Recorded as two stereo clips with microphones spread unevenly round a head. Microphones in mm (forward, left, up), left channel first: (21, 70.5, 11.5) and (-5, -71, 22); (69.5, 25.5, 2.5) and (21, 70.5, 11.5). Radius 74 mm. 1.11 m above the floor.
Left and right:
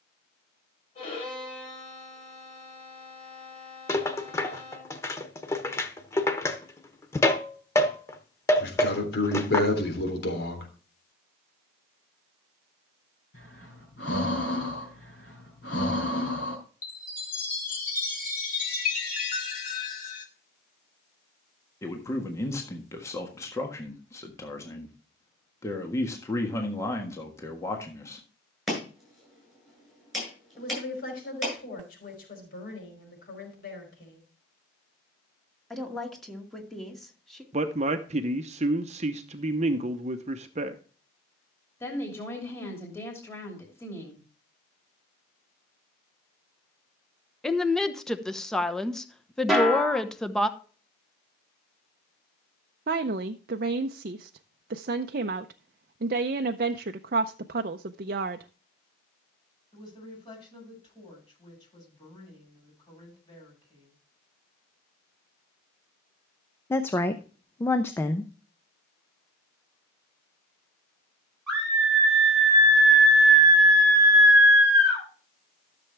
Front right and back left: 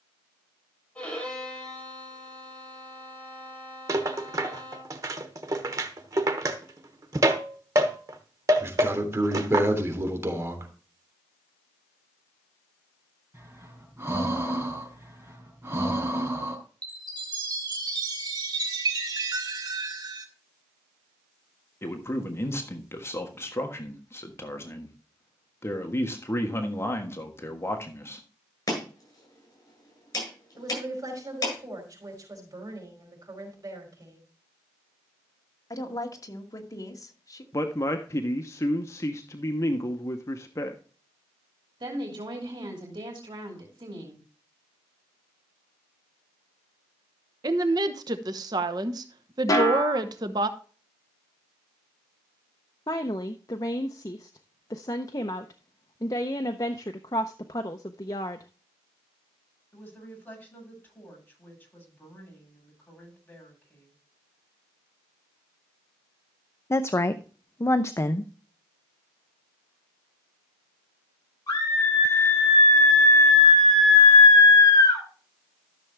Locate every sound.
0.9 s a violin: 30° left, 7.5 m
3.9 s a rattle: 150° left, 1.1 m
8.6 s a man speaking: 90° left, 3.5 m
13.3 s breathing: 85° left, 4.5 m
16.8 s a chime: 120° left, 2.5 m
21.8 s a man speaking: 10° left, 1.4 m
28.7 s chopping: 10° right, 8.5 m
30.6 s a woman speaking: 105° left, 5 m
35.7 s a woman speaking: 10° right, 2 m
37.5 s a man speaking: 70° right, 0.8 m
41.8 s a woman speaking: 155° left, 3 m
47.4 s a woman speaking: 165° left, 0.9 m
49.5 s a snare drum: 10° right, 2.5 m
52.9 s a woman speaking: 80° right, 0.5 m
59.7 s a woman speaking: 15° left, 8.5 m
66.7 s a woman speaking: 5° left, 0.7 m
71.5 s a scream: 10° right, 8 m